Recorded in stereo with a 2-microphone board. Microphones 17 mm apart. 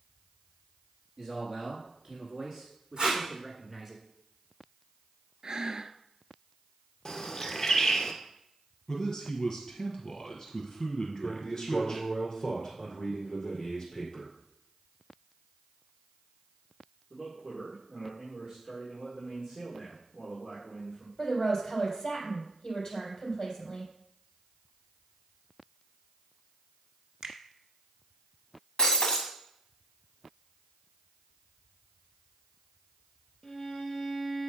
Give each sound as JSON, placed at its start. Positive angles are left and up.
{"t": 1.2, "sound": "a man speaking", "side_deg": -25, "distance_m": 2.0}
{"t": 3.0, "sound": "tape being pulled", "side_deg": -50, "distance_m": 3.5}
{"t": 5.4, "sound": "breathing", "side_deg": -40, "distance_m": 0.5}
{"t": 7.0, "sound": "a bird", "side_deg": 25, "distance_m": 1.2}
{"t": 8.9, "sound": "a man speaking", "side_deg": 35, "distance_m": 2.0}
{"t": 11.2, "sound": "a man speaking", "side_deg": 15, "distance_m": 2.0}
{"t": 17.1, "sound": "a man speaking", "side_deg": -45, "distance_m": 3.5}
{"t": 21.2, "sound": "a woman speaking", "side_deg": 25, "distance_m": 3.0}
{"t": 27.2, "sound": "a finger snap", "side_deg": -35, "distance_m": 1.1}
{"t": 28.8, "sound": "breaking glass", "side_deg": 50, "distance_m": 1.4}
{"t": 33.4, "sound": "a violin", "side_deg": 40, "distance_m": 3.0}